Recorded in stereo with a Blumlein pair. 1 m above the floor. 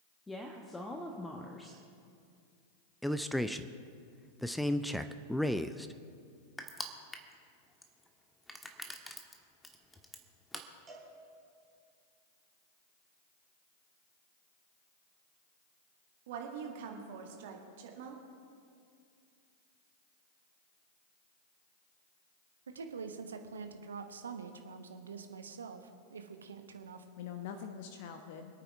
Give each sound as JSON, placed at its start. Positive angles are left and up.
{"t": 0.3, "sound": "a woman speaking", "azimuth_deg": 10, "distance_m": 1.2}
{"t": 3.0, "sound": "a man speaking", "azimuth_deg": 0, "distance_m": 0.5}
{"t": 6.6, "sound": "crushing", "azimuth_deg": 5, "distance_m": 1.3}
{"t": 10.9, "sound": "a cowbell", "azimuth_deg": -20, "distance_m": 3.5}
{"t": 16.3, "sound": "a woman speaking", "azimuth_deg": -55, "distance_m": 1.9}
{"t": 22.7, "sound": "a woman speaking", "azimuth_deg": -70, "distance_m": 1.0}
{"t": 27.2, "sound": "a woman speaking", "azimuth_deg": 50, "distance_m": 0.9}